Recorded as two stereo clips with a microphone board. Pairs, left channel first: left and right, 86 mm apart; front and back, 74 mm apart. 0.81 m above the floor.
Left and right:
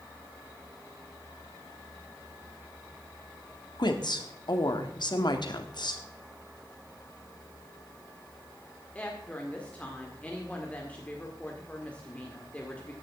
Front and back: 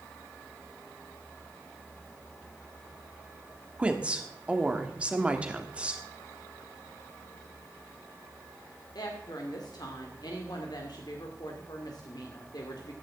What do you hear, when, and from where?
3.8 s a woman speaking: 110° left, 1.5 m
8.9 s a woman speaking: 15° left, 1.8 m